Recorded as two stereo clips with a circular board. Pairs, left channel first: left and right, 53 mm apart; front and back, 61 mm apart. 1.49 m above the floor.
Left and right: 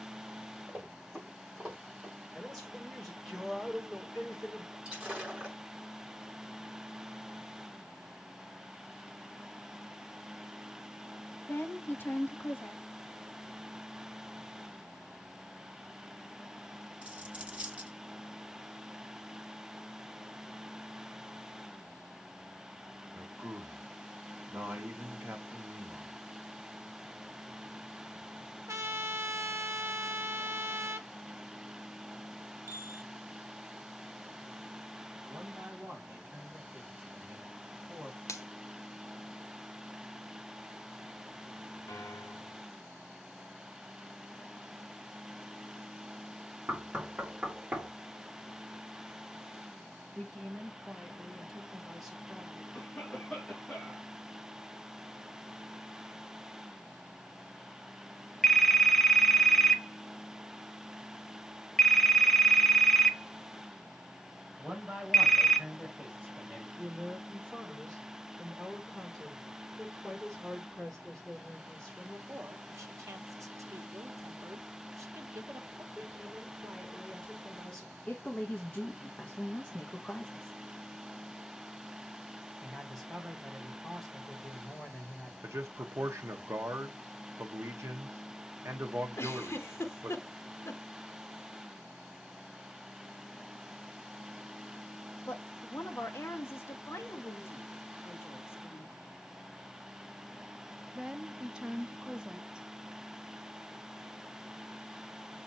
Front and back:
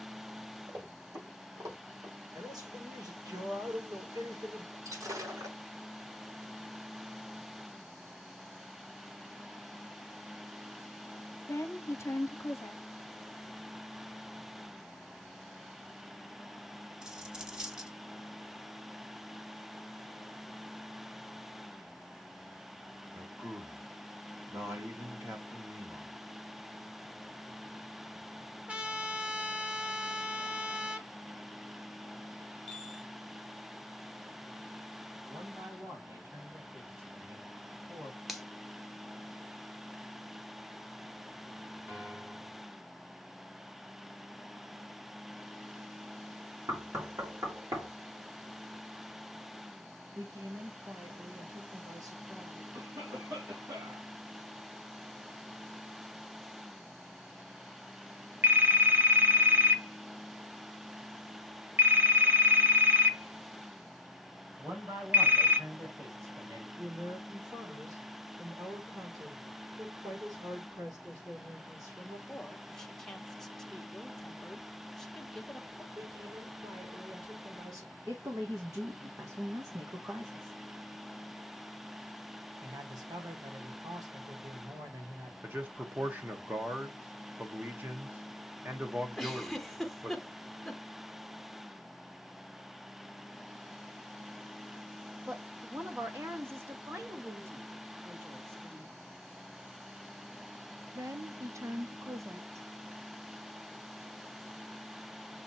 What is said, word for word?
And as for the music, Joe, I don't know anything about it. Then he turned to Cosette. Good. Not even Captain Nemo. One by one, they turned their faces to him. Or... He came in quietly and took them by surprise. One by one, they turned their faces from him. The American farmers from our country were quite as hard-pressed as their neighbors from afar. If she chanced to be ill-tempered, she could give it a puff. They came in quietly and took them by surprise. If the ladies do eat us, we must make reprisals. He had discovered that a reinforcement would do more than he had... A just proportion of guards, of legions, and of auxiliaries. But... But one of our errands is to find the ladies, Aisha exclaimed. Then he turned to Cosette.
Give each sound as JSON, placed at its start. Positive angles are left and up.
{"t": 0.7, "sound": "running footsteps", "azimuth_deg": -175, "distance_m": 6.0}
{"t": 2.4, "sound": "a man speaking", "azimuth_deg": 175, "distance_m": 4.5}
{"t": 4.8, "sound": "breaking glass", "azimuth_deg": -165, "distance_m": 5.5}
{"t": 11.5, "sound": "a woman speaking", "azimuth_deg": 40, "distance_m": 0.8}
{"t": 17.0, "sound": "a dropped coin", "azimuth_deg": -120, "distance_m": 1.5}
{"t": 23.1, "sound": "a man speaking", "azimuth_deg": -140, "distance_m": 1.8}
{"t": 28.7, "sound": "a trumpet", "azimuth_deg": -110, "distance_m": 1.0}
{"t": 32.7, "sound": "a chime", "azimuth_deg": 75, "distance_m": 1.2}
{"t": 35.3, "sound": "a man speaking", "azimuth_deg": -140, "distance_m": 2.5}
{"t": 38.3, "sound": "a finger snap", "azimuth_deg": 90, "distance_m": 0.8}
{"t": 41.9, "sound": "a piano", "azimuth_deg": 120, "distance_m": 2.0}
{"t": 46.7, "sound": "knocking", "azimuth_deg": -150, "distance_m": 2.5}
{"t": 50.1, "sound": "a woman speaking", "azimuth_deg": -175, "distance_m": 2.5}
{"t": 52.7, "sound": "a cough", "azimuth_deg": 165, "distance_m": 2.5}
{"t": 58.4, "sound": "a phone ringing", "azimuth_deg": 170, "distance_m": 0.8}
{"t": 64.6, "sound": "a man speaking", "azimuth_deg": -155, "distance_m": 5.0}
{"t": 66.8, "sound": "a woman speaking", "azimuth_deg": 180, "distance_m": 4.5}
{"t": 72.3, "sound": "a woman speaking", "azimuth_deg": -85, "distance_m": 1.1}
{"t": 76.0, "sound": "a woman speaking", "azimuth_deg": 175, "distance_m": 6.0}
{"t": 78.1, "sound": "a woman speaking", "azimuth_deg": 155, "distance_m": 1.4}
{"t": 82.6, "sound": "a man speaking", "azimuth_deg": 180, "distance_m": 2.0}
{"t": 85.4, "sound": "a man speaking", "azimuth_deg": -125, "distance_m": 1.2}
{"t": 89.2, "sound": "a giggle", "azimuth_deg": 85, "distance_m": 1.0}
{"t": 95.2, "sound": "a woman speaking", "azimuth_deg": 130, "distance_m": 1.2}
{"t": 101.0, "sound": "a woman speaking", "azimuth_deg": -160, "distance_m": 0.6}